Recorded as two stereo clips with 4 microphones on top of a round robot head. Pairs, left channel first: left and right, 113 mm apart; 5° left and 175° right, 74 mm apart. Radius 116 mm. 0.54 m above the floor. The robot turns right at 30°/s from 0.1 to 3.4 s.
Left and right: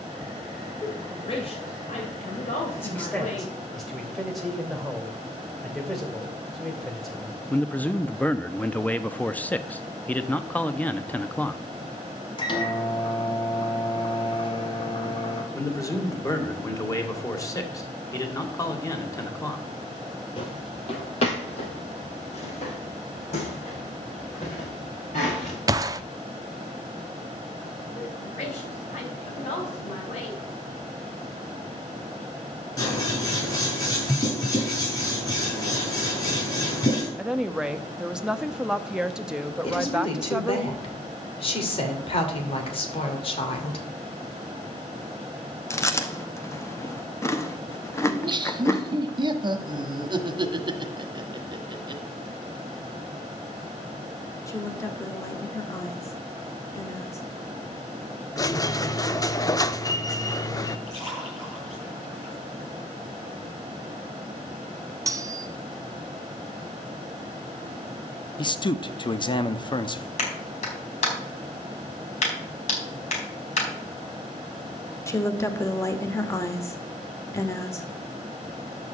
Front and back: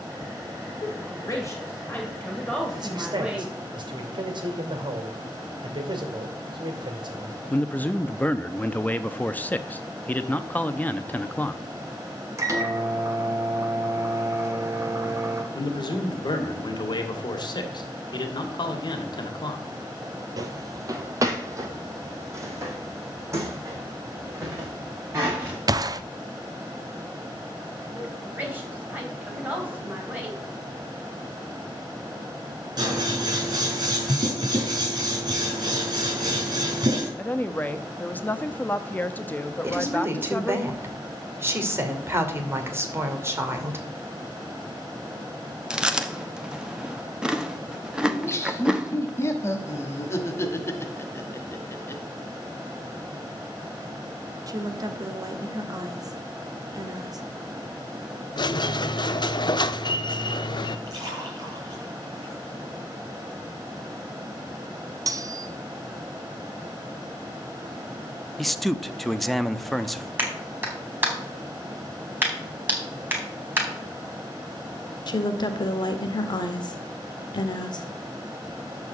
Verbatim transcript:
Gracious, I counted all to extent is to infinity in the whole, and divisible to infinity. When the presumed Bernard went away before six, he did not call again at ten o'clock. When the presumed Bernard went away before six, he did not call again at ten o'clock. At any rate, there was nothing for Lapierre to do but it ride back really to Savary. She said, pouting like a spoiled child. She looked up with a light in her eyes and asked, He stooped to examine the furnace. She looked up with a light in her eyes and asked,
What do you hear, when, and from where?
0.8 s a woman speaking: 35° left, 2.5 m; by 3.5 s 115° left, 2.5 m
2.7 s a man speaking: 160° left, 2.5 m; by 7.4 s straight behind, 2.5 m
7.5 s a man speaking: 35° left, 0.6 m
12.4 s a microwave: 135° left, 1.9 m
15.5 s a man speaking: 30° left, 2 m
20.4 s footsteps: 145° left, 1.0 m; by 25.6 s 125° left, 4.5 m
25.7 s a gunshot: 145° right, 0.5 m
27.9 s a woman speaking: 115° left, 4.5 m
32.8 s scissors: 150° left, 6.5 m
37.2 s a woman speaking: 15° right, 0.7 m
39.6 s a woman speaking: 125° left, 2.5 m
45.7 s chewing: 120° left, 1.3 m
48.1 s laughter: 45° right, 1.4 m
54.5 s a woman speaking: 150° left, 1.4 m
58.4 s a squeak: 30° left, 0.7 m
60.9 s a splash: 145° left, 8 m
65.1 s cutlery clinking: 145° right, 0.6 m
68.4 s a man speaking: 90° left, 0.9 m
70.2 s a clap: 120° left, 4 m
75.1 s a woman speaking: 25° left, 1.6 m